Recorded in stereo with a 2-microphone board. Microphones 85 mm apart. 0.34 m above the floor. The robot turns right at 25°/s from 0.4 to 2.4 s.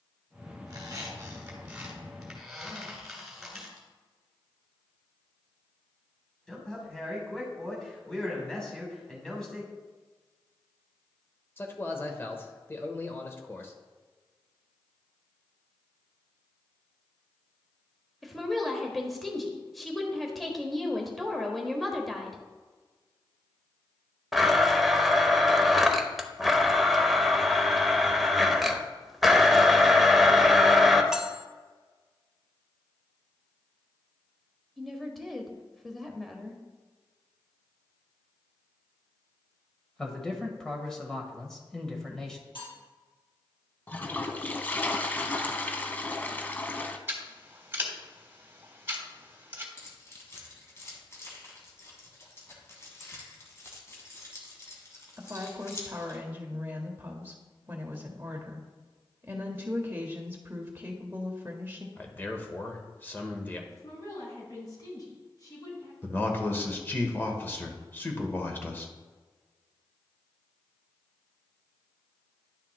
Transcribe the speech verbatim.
Jump up, Harry, quick, boy. We're in a mess here, and no mistake. Such was, I felt, the only honest course. If Marilla had been stingy, she wouldn't have taken you and Dora when your mother died. You never did, for that matter. Of the different progress of opulence in different nations. A five-horsepower engine ran the pumps when it was in order, and on two occasions proved capable of furnishing. I therefore summoned the... If Marilla had been stingy, she wouldn't have... The Nautilus's chief officer supervised us.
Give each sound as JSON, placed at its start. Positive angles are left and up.
{"t": 0.7, "sound": "a squeak", "side_deg": -45, "distance_m": 2.5}
{"t": 6.5, "sound": "a man speaking", "side_deg": 5, "distance_m": 2.5}
{"t": 11.6, "sound": "a man speaking", "side_deg": 25, "distance_m": 1.0}
{"t": 18.2, "sound": "a woman speaking", "side_deg": 0, "distance_m": 1.2}
{"t": 24.3, "sound": "a blender", "side_deg": 0, "distance_m": 0.7}
{"t": 31.1, "sound": "cutlery clinking", "side_deg": -10, "distance_m": 0.7}
{"t": 34.8, "sound": "a woman speaking", "side_deg": 0, "distance_m": 1.1}
{"t": 40.0, "sound": "a man speaking", "side_deg": 5, "distance_m": 1.1}
{"t": 42.5, "sound": "cutlery clinking", "side_deg": 75, "distance_m": 3.5}
{"t": 43.9, "sound": "a toilet flushing", "side_deg": 20, "distance_m": 0.7}
{"t": 47.1, "sound": "scissors", "side_deg": -25, "distance_m": 1.4}
{"t": 49.8, "sound": "keys jangling", "side_deg": 30, "distance_m": 2.0}
{"t": 55.2, "sound": "a woman speaking", "side_deg": -25, "distance_m": 0.9}
{"t": 62.0, "sound": "a man speaking", "side_deg": 20, "distance_m": 0.9}
{"t": 63.7, "sound": "a woman speaking", "side_deg": 45, "distance_m": 3.5}
{"t": 66.0, "sound": "a man speaking", "side_deg": 20, "distance_m": 1.0}